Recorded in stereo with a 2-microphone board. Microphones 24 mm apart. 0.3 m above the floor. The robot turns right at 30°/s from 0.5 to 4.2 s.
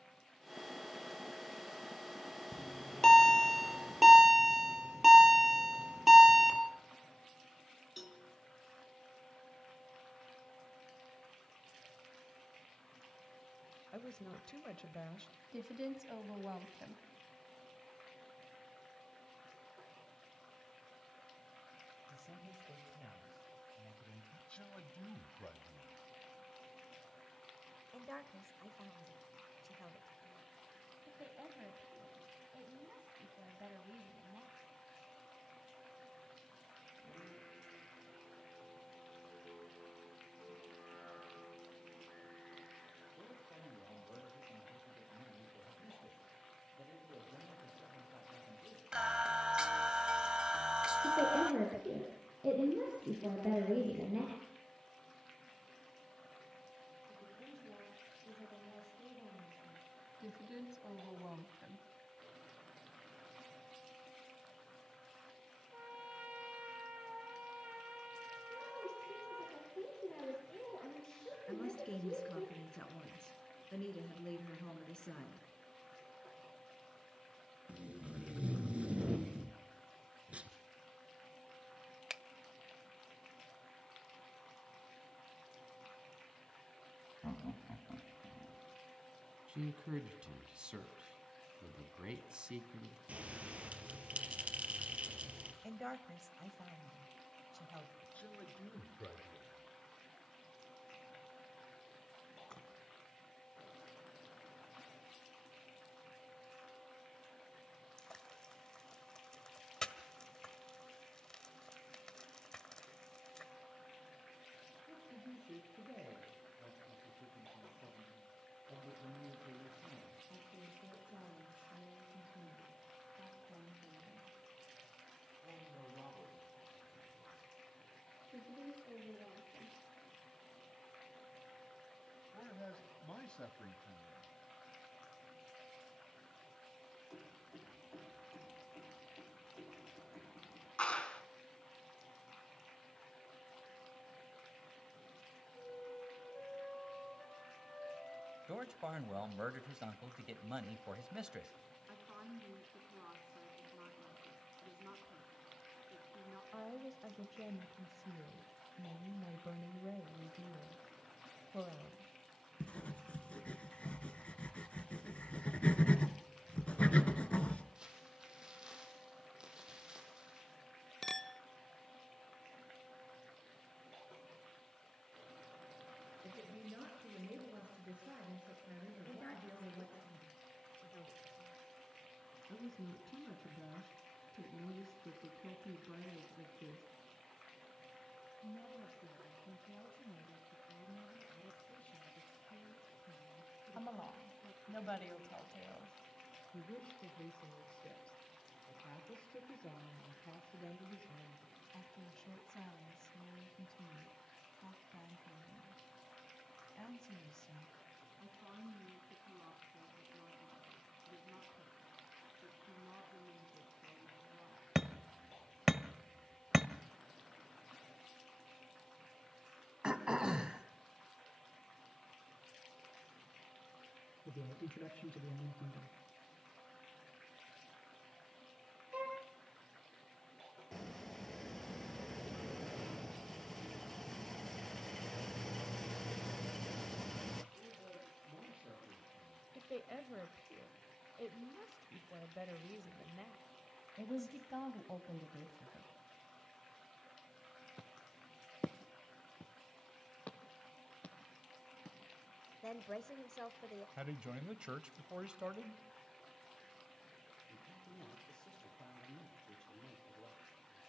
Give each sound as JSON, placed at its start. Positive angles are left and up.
{"t": 2.5, "sound": "a bell", "azimuth_deg": 145, "distance_m": 3.5}
{"t": 8.0, "sound": "a cowbell", "side_deg": 0, "distance_m": 2.5}
{"t": 13.9, "sound": "a woman speaking", "side_deg": 35, "distance_m": 1.0}
{"t": 15.5, "sound": "a woman speaking", "side_deg": -20, "distance_m": 2.0}
{"t": 22.1, "sound": "a man speaking", "side_deg": 0, "distance_m": 1.8}
{"t": 24.3, "sound": "a man speaking", "side_deg": 55, "distance_m": 1.4}
{"t": 27.9, "sound": "a woman speaking", "side_deg": 5, "distance_m": 1.3}
{"t": 31.1, "sound": "a woman speaking", "side_deg": -55, "distance_m": 2.0}
{"t": 37.0, "sound": "singing", "side_deg": 35, "distance_m": 7.0}
{"t": 43.2, "sound": "a man speaking", "side_deg": -35, "distance_m": 7.5}
{"t": 48.9, "sound": "singing", "side_deg": -40, "distance_m": 2.0}
{"t": 51.0, "sound": "a woman speaking", "side_deg": -35, "distance_m": 6.0}
{"t": 57.1, "sound": "a woman speaking", "side_deg": 15, "distance_m": 9.0}
{"t": 60.2, "sound": "a woman speaking", "side_deg": -20, "distance_m": 2.0}
{"t": 65.7, "sound": "a trumpet", "side_deg": -85, "distance_m": 3.5}
{"t": 68.5, "sound": "a woman speaking", "side_deg": 25, "distance_m": 7.0}
{"t": 71.5, "sound": "a woman speaking", "side_deg": 30, "distance_m": 4.5}
{"t": 77.7, "sound": "tape being pulled", "side_deg": -70, "distance_m": 2.5}
{"t": 82.1, "sound": "a finger snap", "side_deg": -25, "distance_m": 0.7}
{"t": 87.2, "sound": "laughter", "side_deg": 35, "distance_m": 2.0}
{"t": 89.5, "sound": "a man speaking", "side_deg": -50, "distance_m": 2.0}
{"t": 93.1, "sound": "a bell", "side_deg": -85, "distance_m": 3.0}
{"t": 95.6, "sound": "a woman speaking", "side_deg": 0, "distance_m": 1.9}
{"t": 98.0, "sound": "a man speaking", "side_deg": 75, "distance_m": 4.5}
{"t": 102.4, "sound": "a splash", "side_deg": 30, "distance_m": 3.5}
{"t": 108.0, "sound": "frying", "side_deg": 30, "distance_m": 1.7}
{"t": 114.9, "sound": "a man speaking", "side_deg": -30, "distance_m": 5.5}
{"t": 120.3, "sound": "a woman speaking", "side_deg": -60, "distance_m": 9.0}
{"t": 125.4, "sound": "a man speaking", "side_deg": -15, "distance_m": 10.0}
{"t": 128.3, "sound": "a woman speaking", "side_deg": -75, "distance_m": 10.0}
{"t": 132.3, "sound": "a man speaking", "side_deg": 45, "distance_m": 1.5}
{"t": 137.1, "sound": "keys jangling", "side_deg": -10, "distance_m": 9.5}
{"t": 140.8, "sound": "a clap", "side_deg": 50, "distance_m": 2.0}
{"t": 145.5, "sound": "a flute", "side_deg": 10, "distance_m": 9.5}
{"t": 148.5, "sound": "a man speaking", "side_deg": -30, "distance_m": 1.3}
{"t": 151.9, "sound": "a woman speaking", "side_deg": -40, "distance_m": 3.0}
{"t": 156.5, "sound": "a woman speaking", "side_deg": -5, "distance_m": 1.2}
{"t": 162.6, "sound": "writing", "side_deg": 75, "distance_m": 1.6}
{"t": 167.8, "sound": "crumpling", "side_deg": -40, "distance_m": 6.5}
{"t": 171.0, "sound": "a clink", "side_deg": 15, "distance_m": 0.5}
{"t": 176.2, "sound": "a woman speaking", "side_deg": -60, "distance_m": 5.5}
{"t": 179.1, "sound": "a woman speaking", "side_deg": 70, "distance_m": 4.5}
{"t": 182.5, "sound": "a woman speaking", "side_deg": 15, "distance_m": 2.5}
{"t": 188.4, "sound": "a woman speaking", "side_deg": 70, "distance_m": 4.0}
{"t": 193.8, "sound": "a woman speaking", "side_deg": 35, "distance_m": 1.9}
{"t": 196.5, "sound": "a woman speaking", "side_deg": 45, "distance_m": 5.5}
{"t": 201.7, "sound": "a woman speaking", "side_deg": 25, "distance_m": 2.5}
{"t": 208.2, "sound": "a woman speaking", "side_deg": -70, "distance_m": 3.0}
{"t": 214.8, "sound": "hammering", "side_deg": -15, "distance_m": 1.0}
{"t": 219.8, "sound": "throat clearing", "side_deg": -35, "distance_m": 2.0}
{"t": 224.2, "sound": "a man speaking", "side_deg": 70, "distance_m": 3.5}
{"t": 228.9, "sound": "a violin", "side_deg": -75, "distance_m": 6.5}
{"t": 230.7, "sound": "a squeak", "side_deg": 10, "distance_m": 1.2}
{"t": 237.5, "sound": "a man speaking", "side_deg": -45, "distance_m": 7.0}
{"t": 239.5, "sound": "a woman speaking", "side_deg": 0, "distance_m": 1.1}
{"t": 244.0, "sound": "a woman speaking", "side_deg": 5, "distance_m": 1.5}
{"t": 247.8, "sound": "footsteps", "side_deg": -30, "distance_m": 0.8}
{"t": 252.6, "sound": "a woman speaking", "side_deg": 20, "distance_m": 0.9}
{"t": 254.0, "sound": "a man speaking", "side_deg": -40, "distance_m": 1.1}
{"t": 257.5, "sound": "a man speaking", "side_deg": 30, "distance_m": 7.0}